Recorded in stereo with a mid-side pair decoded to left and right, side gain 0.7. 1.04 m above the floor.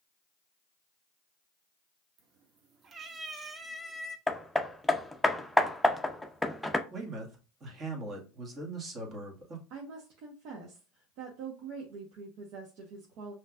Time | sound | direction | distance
2.2 | a cat meowing | 55° right | 1.1 m
4.3 | hammering | 5° left | 0.6 m
6.9 | a man speaking | 40° right | 1.9 m
9.7 | a woman speaking | 65° right | 1.2 m